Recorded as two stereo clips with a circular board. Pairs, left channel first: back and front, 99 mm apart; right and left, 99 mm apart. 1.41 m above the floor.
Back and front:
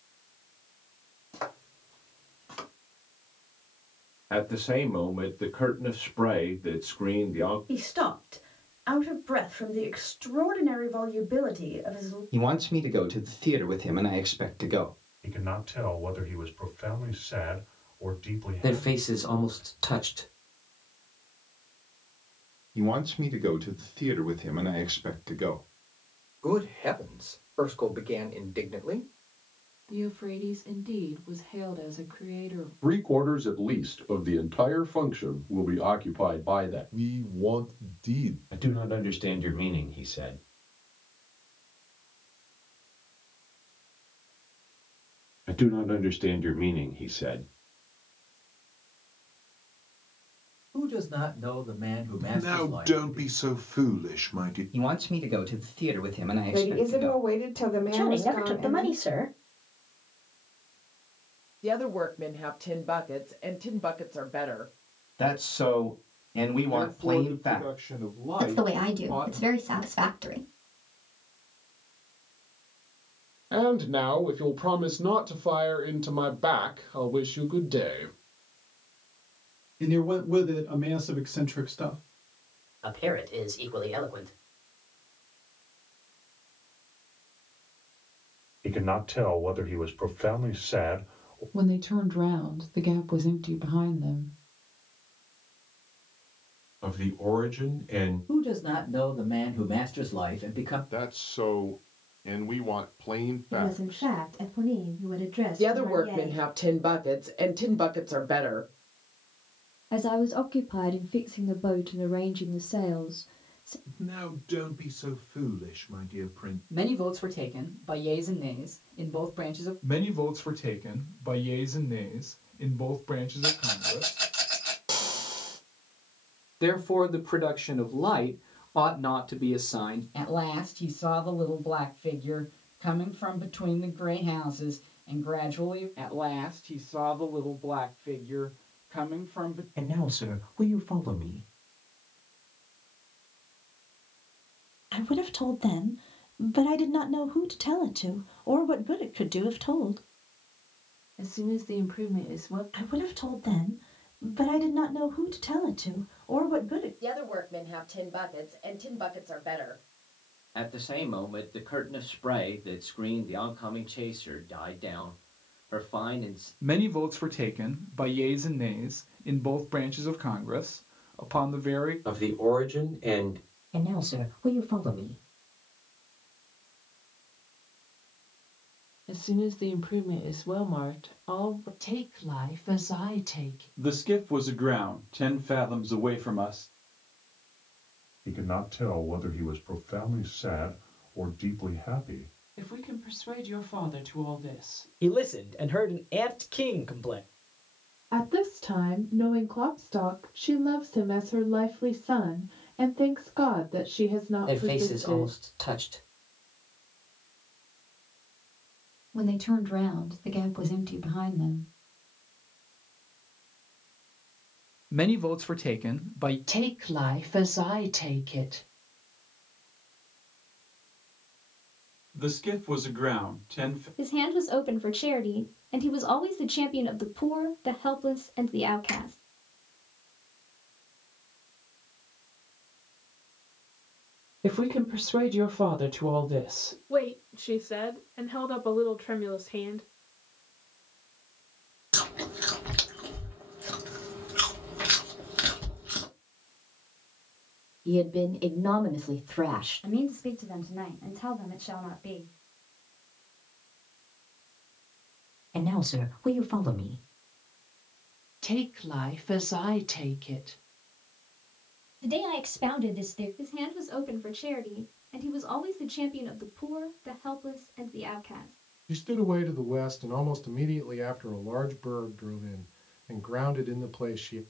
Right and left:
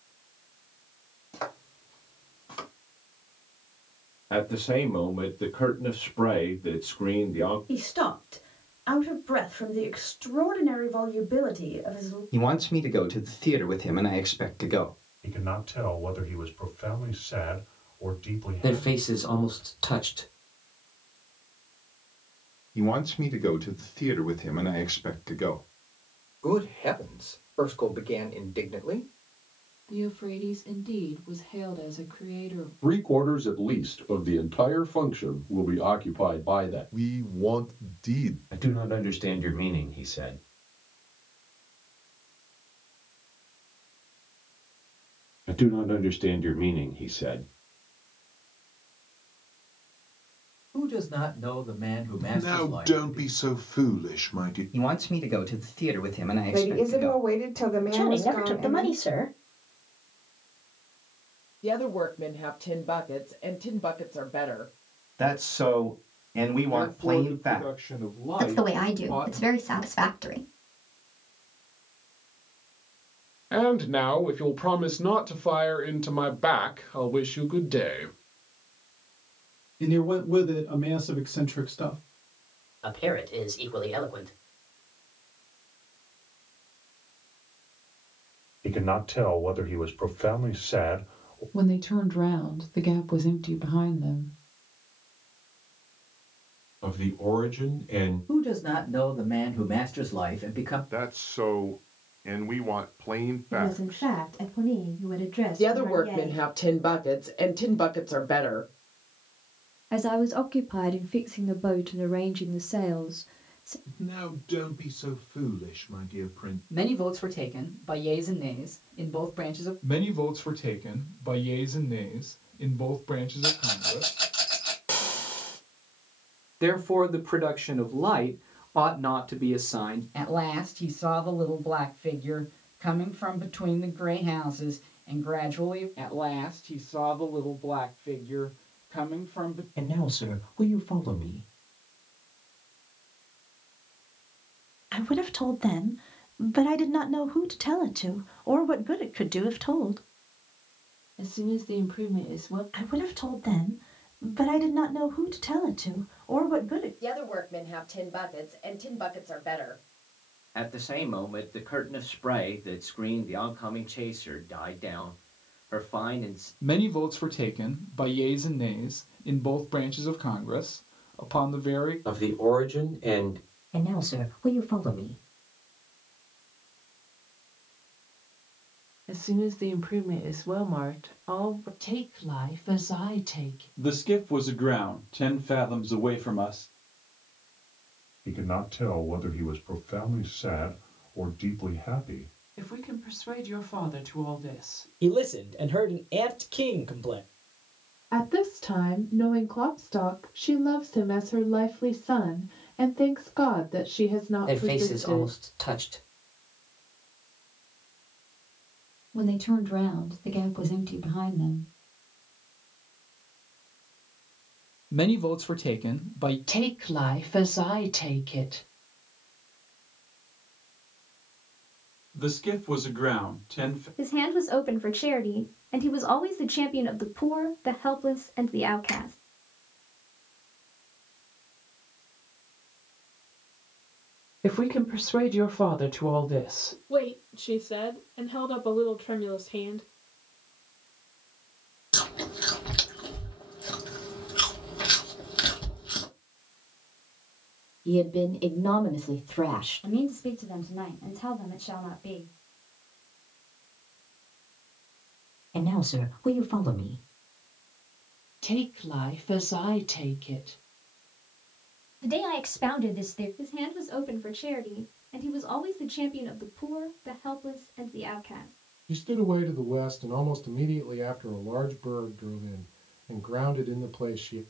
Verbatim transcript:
At the same moment, the curtain of spray that screened the... He stopped, out of breath from the extraordinary volubility of his... He wants me to go to the theater with him, and I expect to go. He cannot tell whether he was profoundly sad or deeply happy. Their faces almost touched. He wants me to go to the theater with him, and I expect to go. Good heavens, Erskine began indignantly. The Euphrates indeed was hailed as a creator. Three quarters at least of the entire function will be occupied by that. We want indeed. I do not understand your meaning, he said. I do not understand your meaning, he said. Who does not know the man who masters life? Now don't be so foolish, my dear. He wants me to go to the theater with him, and I expect Lady Isidore to go. waited till the man Johnny was never gone took the money, sir. The other workmen have tin buckets, and tin buckets are better. That's so, and we want plain fat. That's the way I do. It's very satisfactory. And now, if you'll promise not to fire into my back, I'll wish you good day. And there went with it a mass of eccentric stuff. A parrot is equally eloquent. He could not tell whether he was profoundly sad. When they turned round, the gap was empty behind them. Of the origin and... Who does not know the man who masters life and becomes... That's so... And we want plain facts. It was in fact Eponine who had addressed... The other workmen have tin buckets, and tin buckets are better. As I was occupied in fixing the boat and arranging the sails... Now don't be so foolish, my dear Prince. Many votes were taken, by yeas and nays, in both branches of... Many votes were taken, by yeas and nays, in both branches of Congress. Therefore, the production of light ought not to be assigned. At last he saw the little black figure coming from between the gray houses, and gradually... At last he saw the little black figure coming from... Be and now, sir, will you follow me? I would have told them, but I did not know who to tell it to, or what good it could do if told. As soon as the improvement is what I would have told them, but I did not know who to tell it to, or what good it... The other workmen have tin buckets, and tin buckets are better. At the same moment, the curtain of spray that screened the oncoming chaser died down. Her fine and... Many votes were taken, by yeas and nays, in both branches of Congress, upon the very... Of the origin and... And now, sir, will you follow me? As soon as the improvement is well marked, all take life as I take. The skiff was aground, ten fathoms away from us. He could not tell whether he was profoundly sad or deeply happy. If we can persuade your father to all this. He listened and heard an Aunt King complain. At this time, knowing Klopstock, she loves him as her lively son, and thanks God that she has not Their persisted. Faces almost touched. When they turned round, the gap was empty behind them. Many votes were taken by... Take life as I take it. The skiff was aground, ten... F His hand was open for charity, and he was always the champion of the poor, the helpless, and the outcast. If we can persuade your father to all this. Wait, she said, and held up a little tremulous hand. He had been ignominiously thrashed. I mean to speak to them tonight, and tell them it shall not be. And now, sir, will you follow me? Take life as I take it. The day I expounded this theory, his hand was open for charity, and he was always the champion of the poor, the helpless, and the outcast. He stood away to the west, and almost immediately after a large bird drove in and grounded in the place she...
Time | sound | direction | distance
1.3 | footsteps | 45° right | 2 m
4.3 | a man speaking | 110° right | 0.9 m
7.7 | a woman speaking | 80° right | 2.0 m
12.3 | a man speaking | 45° right | 0.8 m
15.2 | a man speaking | 85° right | 1.9 m
18.6 | a man speaking | 130° right | 1.0 m
22.8 | a man speaking | 40° right | 0.8 m
26.4 | a man speaking | 75° right | 1.7 m
29.9 | a woman speaking | 70° right | 1.4 m
32.8 | a man speaking | 80° right | 1.4 m
36.9 | a man speaking | straight ahead | 0.5 m
38.5 | a man speaking | 145° right | 1.2 m
45.5 | a man speaking | 100° right | 1.5 m
50.7 | a man speaking | 45° right | 1.5 m
52.2 | a man speaking | 55° right | 0.6 m
54.7 | a man speaking | 30° right | 1.0 m
56.5 | a woman speaking | 150° right | 1.1 m
57.9 | a woman speaking | 75° right | 1.6 m
61.6 | a woman speaking | 90° right | 0.5 m
65.2 | a man speaking | 155° left | 0.7 m
66.7 | a man speaking | 50° right | 0.8 m
68.4 | a woman speaking | 30° right | 1.2 m
73.5 | a man speaking | 15° right | 0.7 m
79.8 | a man speaking | 80° right | 1.1 m
82.8 | a man speaking | 55° right | 1.7 m
88.6 | a man speaking | 75° right | 1.7 m
91.5 | a woman speaking | 45° right | 1.2 m
96.8 | a man speaking | 90° right | 1.5 m
98.3 | a man speaking | 155° right | 0.9 m
100.9 | a man speaking | 155° left | 0.5 m
103.5 | a woman speaking | 35° right | 1.3 m
105.6 | a woman speaking | 45° right | 0.9 m
109.9 | a woman speaking | 170° left | 0.5 m
113.9 | a man speaking | 70° right | 1.1 m
116.7 | a man speaking | 45° right | 1.5 m
119.8 | a man speaking | 120° right | 1.2 m
123.4 | a rattle | 70° right | 2 m
124.9 | frying | 25° right | 0.7 m
126.6 | a man speaking | 150° left | 0.6 m
130.1 | a woman speaking | 165° left | 0.8 m
136.0 | a woman speaking | 80° right | 1.3 m
139.8 | a man speaking | 70° right | 1.0 m
144.9 | a woman speaking | 170° right | 0.5 m
151.2 | a woman speaking | 115° right | 1.0 m
152.7 | a woman speaking | 165° right | 1.2 m
157.0 | a woman speaking | 40° right | 1.4 m
160.6 | a man speaking | 150° right | 0.9 m
166.6 | a man speaking | 65° right | 0.7 m
172.1 | a man speaking | 80° right | 1.7 m
173.7 | a man speaking | 35° right | 1.7 m
179.1 | a woman speaking | 155° left | 0.6 m
181.8 | a woman speaking | 120° right | 1.1 m
183.8 | a man speaking | 70° right | 0.8 m
188.2 | a man speaking | 120° right | 1.2 m
192.6 | a woman speaking | 150° right | 1.3 m
195.0 | a man speaking | 105° left | 0.6 m
198.1 | a woman speaking | 45° right | 0.9 m
204.5 | a man speaking | 40° right | 1.5 m
209.1 | a woman speaking | 90° right | 1.8 m
214.9 | a man speaking | 100° right | 0.5 m
216.5 | a woman speaking | 55° right | 1.6 m
222.1 | a man speaking | 75° right | 1.9 m
224.0 | a woman speaking | 160° right | 0.8 m
228.9 | a finger snap | 35° right | 1.3 m
234.4 | a woman speaking | 25° right | 0.7 m
236.9 | a woman speaking | 110° right | 0.6 m
241.9 | chewing | 65° right | 0.9 m
247.8 | a woman speaking | 75° right | 1.4 m
249.8 | a woman speaking | 105° right | 1.4 m
255.5 | a man speaking | 95° right | 1.2 m
258.4 | a woman speaking | 95° right | 0.8 m
262.0 | a woman speaking | 20° right | 1.0 m
263.4 | a woman speaking | 85° right | 2 m
268.9 | a man speaking | 85° left | 0.8 m